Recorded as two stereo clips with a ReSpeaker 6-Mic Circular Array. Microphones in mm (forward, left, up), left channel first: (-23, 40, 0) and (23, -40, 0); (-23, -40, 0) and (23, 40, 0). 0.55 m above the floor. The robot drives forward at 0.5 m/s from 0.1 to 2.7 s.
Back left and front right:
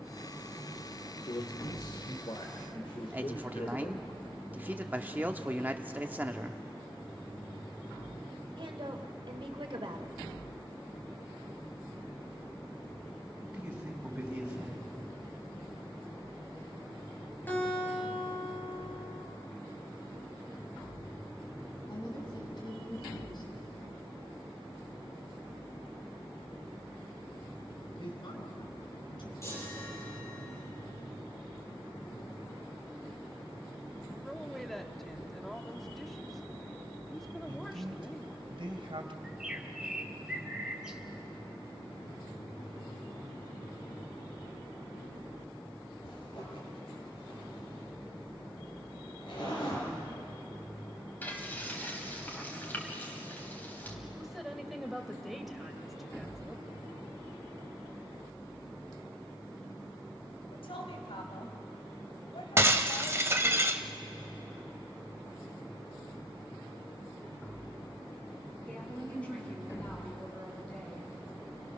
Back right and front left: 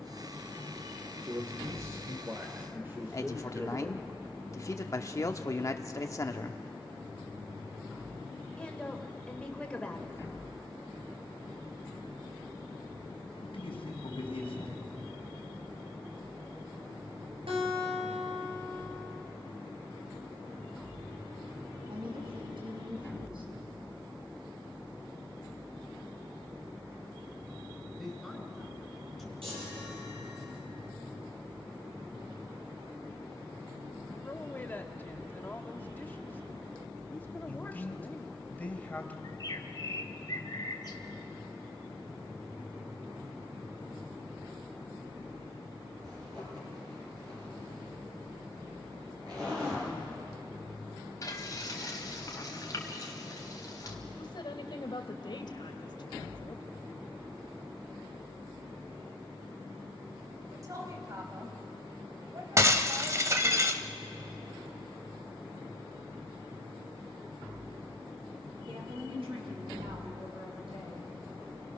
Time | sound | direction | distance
1.2 | a man speaking | 100° left | 2 m
3.1 | a man speaking | 115° right | 1.1 m
8.6 | a woman speaking | 45° right | 1.8 m
13.4 | a man speaking | 125° right | 3 m
17.5 | a guitar | 50° left | 4.5 m
21.9 | a woman speaking | 85° left | 4.5 m
28.0 | a man speaking | 150° left | 5.5 m
29.4 | a chime | 60° left | 8 m
34.2 | a woman speaking | 155° right | 1.2 m
37.5 | a man speaking | 50° right | 2.5 m
39.2 | a bird | 140° right | 1.5 m
46.0 | a zipper | 100° left | 9 m
51.2 | frying | 170° right | 2.5 m
54.2 | a woman speaking | 150° right | 2.0 m
60.5 | a woman speaking | 110° left | 3 m
62.6 | breaking glass | straight ahead | 0.9 m
68.7 | a woman speaking | 45° left | 6 m